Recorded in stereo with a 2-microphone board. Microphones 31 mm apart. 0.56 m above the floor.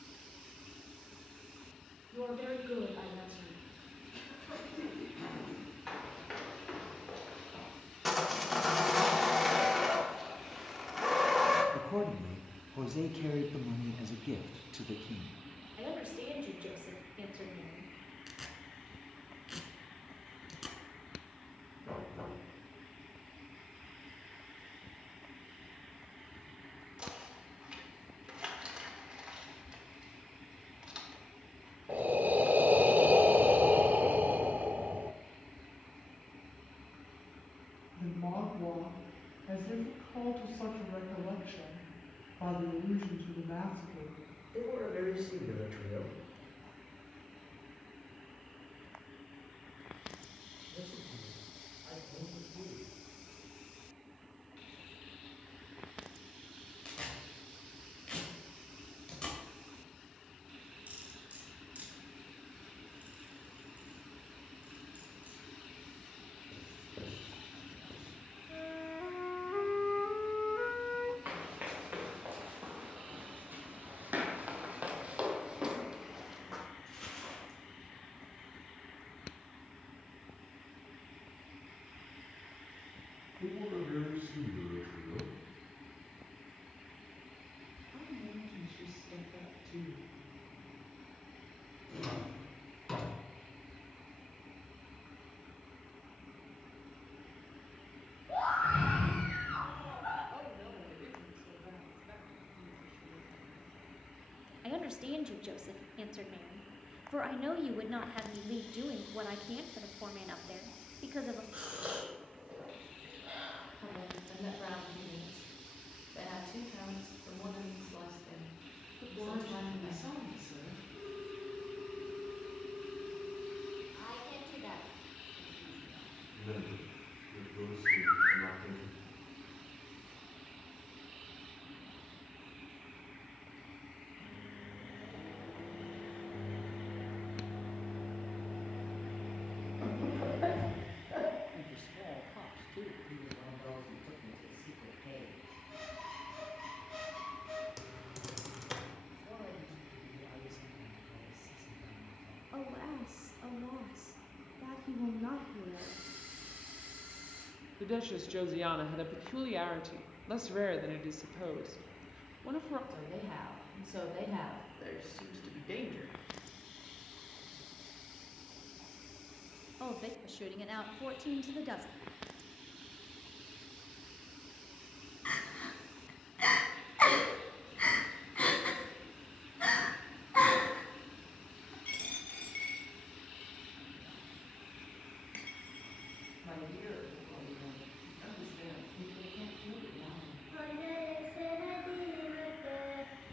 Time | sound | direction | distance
2.1 | a woman speaking | 60° right (ahead or behind) | 2.5 m
4.0 | throat clearing | 25° left (ahead or behind) | 3 m
5.9 | running footsteps | 10° left (ahead or behind) | 4.5 m
8.1 | sawing | 5° right (ahead or behind) | 1.2 m
11.7 | a man speaking | 15° right (ahead or behind) | 0.7 m
15.8 | a woman speaking | 50° right (ahead or behind) | 1.9 m
18.3 | tearing paper | 5° right (ahead or behind) | 1.0 m
21.9 | knocking | 10° left (ahead or behind) | 4 m
27.0 | knocking | 35° right (ahead or behind) | 1.4 m
31.9 | breathing | 75° right (ahead or behind) | 0.5 m
38.0 | a woman speaking | 70° left (ahead or behind) | 3 m
44.5 | a man speaking | 35° right (ahead or behind) | 2.5 m
50.7 | a man speaking | 50° right (ahead or behind) | 2.5 m
56.9 | tearing paper | 35° left (ahead or behind) | 2.5 m
60.9 | cutlery clinking | 60° right (ahead or behind) | 2 m
66.5 | writing | 35° right (ahead or behind) | 2 m
68.5 | a flute | 25° left (ahead or behind) | 0.7 m
71.2 | running footsteps | 60° right (ahead or behind) | 3 m
76.9 | crumpling | 20° left (ahead or behind) | 3.5 m
83.4 | a man speaking | 75° right (ahead or behind) | 3 m
87.9 | a woman speaking | centre (ahead or behind) | 1.6 m
91.9 | a drawer | 15° left (ahead or behind) | 2.5 m
98.3 | a scream | 60° left (ahead or behind) | 2.5 m
100.3 | a woman speaking | 40° right (ahead or behind) | 1.5 m
104.6 | a woman speaking | 30° right (ahead or behind) | 0.8 m
111.5 | a gasp | 35° right (ahead or behind) | 3.5 m
113.8 | a woman speaking | 30° left (ahead or behind) | 2 m
119.0 | a woman speaking | 20° right (ahead or behind) | 1.6 m
120.9 | a ringtone | 45° left (ahead or behind) | 3 m
123.9 | a woman speaking | 45° left (ahead or behind) | 2 m
126.3 | a man speaking | 20° left (ahead or behind) | 4.5 m
127.8 | a bird | 15° left (ahead or behind) | 0.7 m
134.2 | a microwave | 65° left (ahead or behind) | 1.9 m
139.8 | laughter | 25° right (ahead or behind) | 1.5 m
141.5 | a man speaking | 40° left (ahead or behind) | 1.1 m
143.1 | a man speaking | 65° left (ahead or behind) | 2.5 m
145.4 | a squeak | 20° left (ahead or behind) | 4 m
147.8 | typing on a keyboard | 10° right (ahead or behind) | 1.0 m
149.1 | a man speaking | 15° right (ahead or behind) | 3 m
152.5 | a woman speaking | 20° right (ahead or behind) | 0.7 m
155.7 | a camera shutter | 70° right (ahead or behind) | 4 m
157.8 | a woman speaking | 30° right (ahead or behind) | 0.6 m
162.9 | a woman speaking | 40° right (ahead or behind) | 1.8 m
164.8 | a man speaking | 20° left (ahead or behind) | 1.8 m
169.8 | a woman speaking | 10° right (ahead or behind) | 0.7 m
175.2 | crying | 50° left (ahead or behind) | 1.0 m
181.8 | a dropped coin | 65° left (ahead or behind) | 1.4 m
186.4 | a woman speaking | 55° left (ahead or behind) | 3.5 m
189.1 | a woman speaking | 25° left (ahead or behind) | 4.5 m
190.5 | singing | 55° right (ahead or behind) | 2 m